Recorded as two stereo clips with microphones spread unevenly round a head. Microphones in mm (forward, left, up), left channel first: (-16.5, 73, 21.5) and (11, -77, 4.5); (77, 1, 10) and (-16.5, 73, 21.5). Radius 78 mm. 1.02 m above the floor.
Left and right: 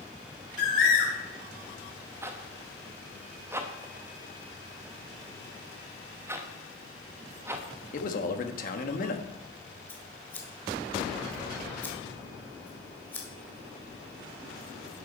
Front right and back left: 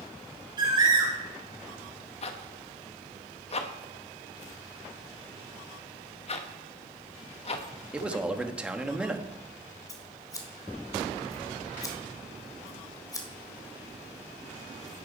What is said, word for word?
It was all over the town in a minute.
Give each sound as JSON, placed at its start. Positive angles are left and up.
{"t": 0.6, "sound": "a bird", "azimuth_deg": 90, "distance_m": 3.5}
{"t": 2.2, "sound": "a zipper", "azimuth_deg": -5, "distance_m": 1.1}
{"t": 7.9, "sound": "a man speaking", "azimuth_deg": 60, "distance_m": 1.4}
{"t": 9.9, "sound": "scissors", "azimuth_deg": 25, "distance_m": 2.0}